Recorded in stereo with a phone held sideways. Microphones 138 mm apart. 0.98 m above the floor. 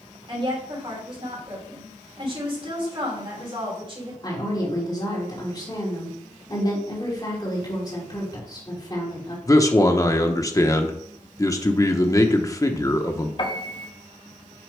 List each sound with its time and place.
0.3 s a woman speaking: 40° right (ahead or behind), 3 m
4.2 s a woman speaking: 30° left (ahead or behind), 3 m
9.5 s a man speaking: 25° left (ahead or behind), 0.7 m
13.4 s a piano: 35° left (ahead or behind), 1.0 m